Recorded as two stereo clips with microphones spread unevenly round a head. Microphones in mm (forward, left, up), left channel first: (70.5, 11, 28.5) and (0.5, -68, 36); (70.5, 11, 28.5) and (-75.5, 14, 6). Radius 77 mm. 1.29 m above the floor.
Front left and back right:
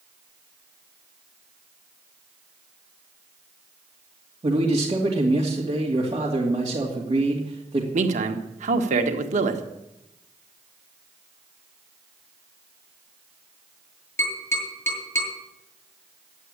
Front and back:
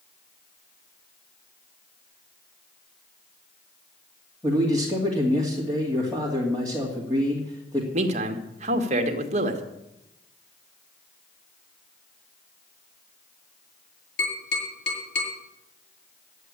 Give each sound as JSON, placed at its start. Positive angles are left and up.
{"t": 4.4, "sound": "a man speaking", "azimuth_deg": -80, "distance_m": 2.5}
{"t": 7.9, "sound": "a man speaking", "azimuth_deg": -135, "distance_m": 1.6}
{"t": 14.2, "sound": "tapping", "azimuth_deg": -20, "distance_m": 8.0}